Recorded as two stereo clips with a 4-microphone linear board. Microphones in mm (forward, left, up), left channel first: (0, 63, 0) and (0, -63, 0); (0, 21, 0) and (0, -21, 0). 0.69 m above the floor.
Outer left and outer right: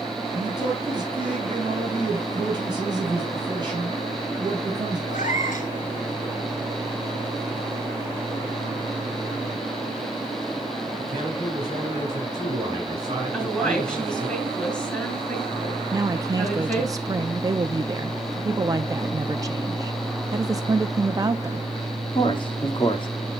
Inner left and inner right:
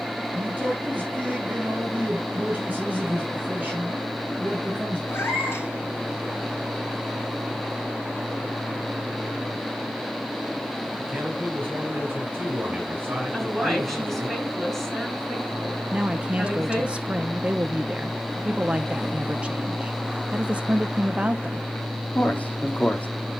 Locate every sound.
0.3 s a man speaking: 35° right (ahead or behind), 7.5 m
5.1 s a cat meowing: 75° left (ahead or behind), 5 m
11.0 s a man speaking: 30° right (ahead or behind), 7 m
13.3 s a woman speaking: 5° left (ahead or behind), 6.5 m
15.9 s a woman speaking: 25° right (ahead or behind), 0.5 m
22.1 s a man speaking: 40° left (ahead or behind), 1.8 m